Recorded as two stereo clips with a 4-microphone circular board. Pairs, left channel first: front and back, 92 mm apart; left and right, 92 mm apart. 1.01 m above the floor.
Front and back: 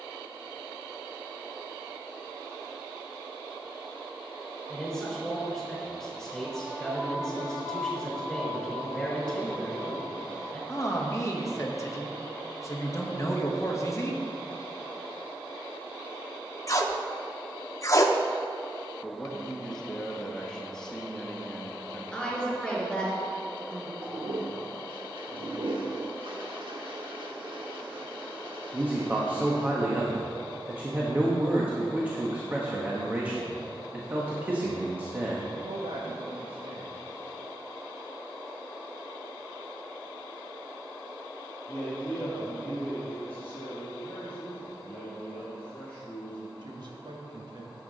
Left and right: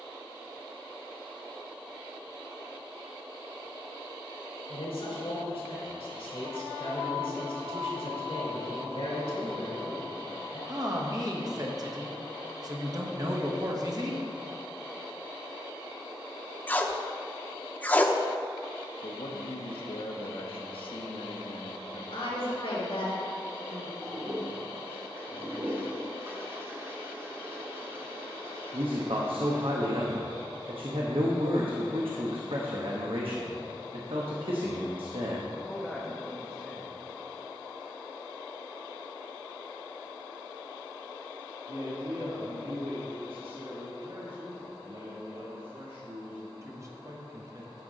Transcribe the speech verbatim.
And in such long perspectives, states, governments, and institutions of today became very too very limited. Ah, me, said Titty. So you don't know your core Z Z? But what heat is there that I should see and, and, and I was afraid that Lucy thought so highly of him that she had no words with which to express her admiration, and fell to kissing him instead. I'll go back and look at Spain. The idea of moving necessarily irritated him, letting alone fresh rules, he was quite content.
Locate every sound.
4.7 s a man speaking: 85° left, 3.5 m
10.7 s a man speaking: 50° right, 1.1 m
16.7 s tape being pulled: 25° left, 0.6 m
19.0 s a man speaking: 85° left, 1.2 m
22.1 s a woman speaking: 80° left, 3 m
24.0 s a toilet flushing: 155° right, 1.3 m
28.7 s a man speaking: 110° right, 1.0 m
35.5 s a man speaking: 175° left, 0.9 m
41.7 s a man speaking: 70° right, 2 m
46.6 s a man speaking: 145° right, 1.4 m